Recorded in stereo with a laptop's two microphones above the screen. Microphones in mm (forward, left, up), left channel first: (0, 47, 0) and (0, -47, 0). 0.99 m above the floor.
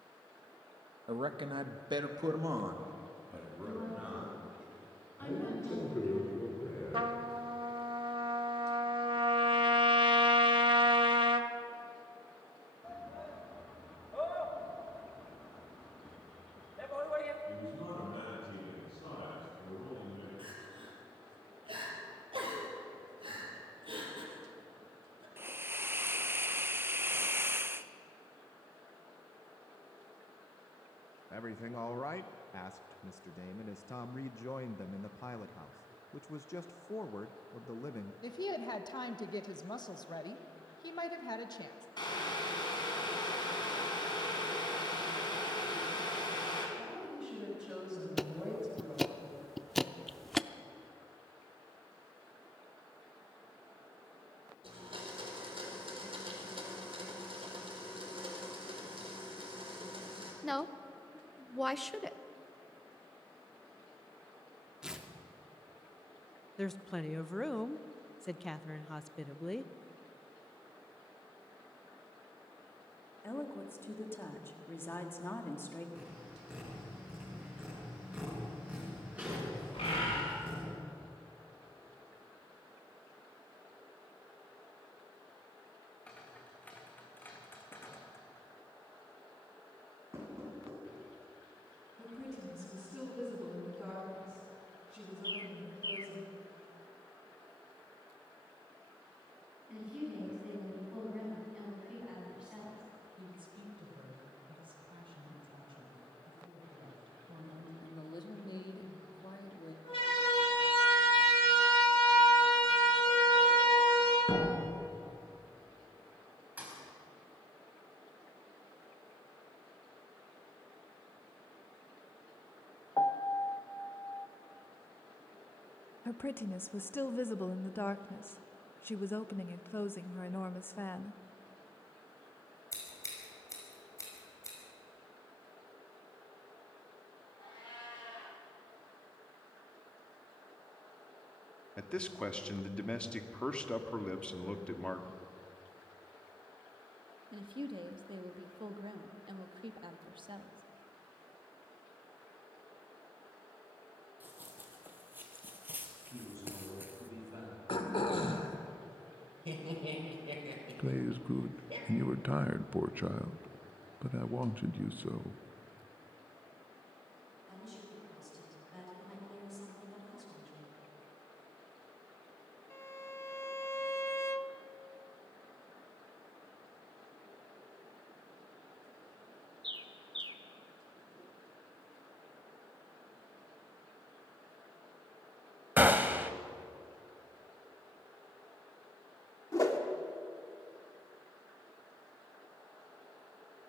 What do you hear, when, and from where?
1.1 s a man speaking: 65° right (ahead or behind), 1.0 m; by 4.6 s 10° right (ahead or behind), 3 m
3.6 s a woman speaking: 20° left (ahead or behind), 7.5 m
5.2 s a man speaking: 30° left (ahead or behind), 3.5 m
6.9 s a trumpet: 60° right (ahead or behind), 0.9 m
12.8 s a shout: 10° left (ahead or behind), 1.9 m
17.4 s a man speaking: 85° left, 9 m
20.4 s crying: 65° right (ahead or behind), 3.5 m
25.4 s a hiss: 25° right (ahead or behind), 0.7 m
31.3 s a man speaking: 30° left (ahead or behind), 0.6 m
38.2 s a woman speaking: 45° left (ahead or behind), 1.1 m
42.0 s boiling: 50° left (ahead or behind), 4 m
46.8 s a woman speaking: 10° right (ahead or behind), 6 m
48.2 s ticking: 5° left (ahead or behind), 0.7 m
54.6 s a blender: 75° right (ahead or behind), 4.5 m
60.4 s a woman speaking: centre (ahead or behind), 0.6 m
64.8 s tearing paper: 10° right (ahead or behind), 2 m
66.6 s a woman speaking: 5° left (ahead or behind), 0.6 m
73.2 s a woman speaking: 25° left (ahead or behind), 1.5 m
76.0 s tapping: 15° right (ahead or behind), 7 m
79.7 s a bird: 85° left, 7.5 m
86.1 s footsteps: 10° left (ahead or behind), 4.5 m; by 88.5 s 30° left (ahead or behind), 3.5 m
90.1 s knocking: 30° right (ahead or behind), 8.5 m
92.0 s a woman speaking: centre (ahead or behind), 8 m
95.2 s a bird: 40° left (ahead or behind), 0.6 m
99.7 s a woman speaking: 10° right (ahead or behind), 9.5 m
103.2 s a woman speaking: 60° right (ahead or behind), 6.5 m
107.8 s a woman speaking: 50° left (ahead or behind), 2 m
109.8 s a siren: 80° left, 8 m; by 114.2 s 70° left (ahead or behind), 10.5 m
114.3 s a door slam: 25° left (ahead or behind), 7.5 m
116.6 s a thud: 15° right (ahead or behind), 3.5 m
123.0 s a piano: 35° left (ahead or behind), 0.9 m
126.0 s a woman speaking: 20° left (ahead or behind), 0.7 m
132.7 s scissors: 35° left (ahead or behind), 5.5 m
137.4 s a cat meowing: 55° left (ahead or behind), 8.5 m
141.8 s a man speaking: 10° left (ahead or behind), 1.7 m
147.3 s a woman speaking: 60° right (ahead or behind), 1.1 m
154.2 s running footsteps: 20° right (ahead or behind), 2 m
156.1 s a man speaking: 30° right (ahead or behind), 7.5 m
157.7 s throat clearing: 70° left (ahead or behind), 2.0 m
159.4 s laughter: 75° right (ahead or behind), 5 m
160.8 s a man speaking: 20° right (ahead or behind), 0.6 m
167.5 s a woman speaking: centre (ahead or behind), 6 m
172.7 s a violin: 30° left (ahead or behind), 0.7 m
179.6 s a bird: 60° right (ahead or behind), 1.0 m
185.8 s a gunshot: 20° right (ahead or behind), 0.9 m
189.5 s a whoosh: 35° left (ahead or behind), 1.3 m